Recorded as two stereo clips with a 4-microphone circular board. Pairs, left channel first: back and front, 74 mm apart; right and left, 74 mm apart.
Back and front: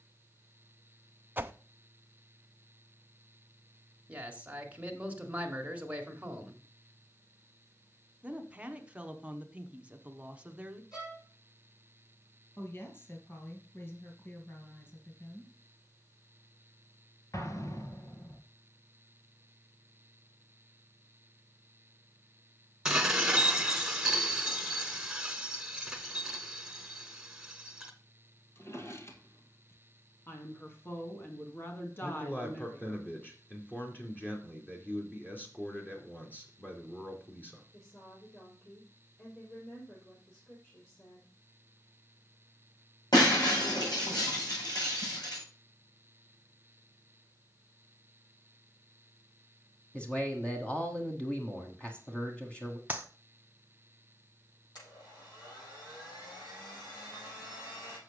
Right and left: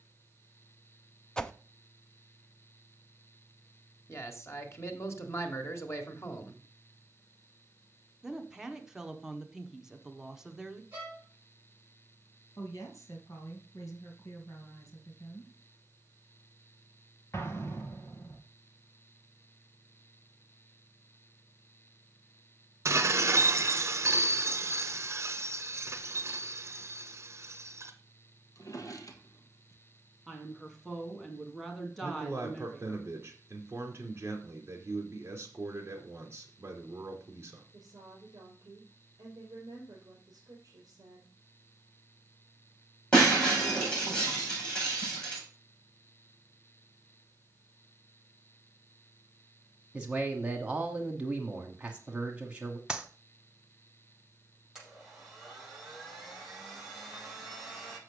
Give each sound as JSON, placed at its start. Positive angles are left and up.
{"t": 1.4, "sound": "a whoosh", "azimuth_deg": -25, "distance_m": 0.5}
{"t": 4.1, "sound": "a man speaking", "azimuth_deg": -60, "distance_m": 1.6}
{"t": 8.2, "sound": "a woman speaking", "azimuth_deg": 25, "distance_m": 1.0}
{"t": 10.9, "sound": "a violin", "azimuth_deg": 155, "distance_m": 5.5}
{"t": 12.6, "sound": "a woman speaking", "azimuth_deg": -125, "distance_m": 3.0}
{"t": 17.3, "sound": "an explosion", "azimuth_deg": -140, "distance_m": 1.4}
{"t": 22.9, "sound": "dishes clattering", "azimuth_deg": 80, "distance_m": 1.1}
{"t": 28.6, "sound": "a drawer", "azimuth_deg": -130, "distance_m": 1.3}
{"t": 30.3, "sound": "a woman speaking", "azimuth_deg": 180, "distance_m": 1.8}
{"t": 32.0, "sound": "a man speaking", "azimuth_deg": 130, "distance_m": 2.0}
{"t": 37.7, "sound": "a woman speaking", "azimuth_deg": 130, "distance_m": 4.0}
{"t": 43.1, "sound": "breaking glass", "azimuth_deg": -170, "distance_m": 6.5}
{"t": 49.9, "sound": "a man speaking", "azimuth_deg": 135, "distance_m": 1.4}
{"t": 52.9, "sound": "a clap", "azimuth_deg": 25, "distance_m": 0.9}
{"t": 54.8, "sound": "a blender", "azimuth_deg": 175, "distance_m": 6.5}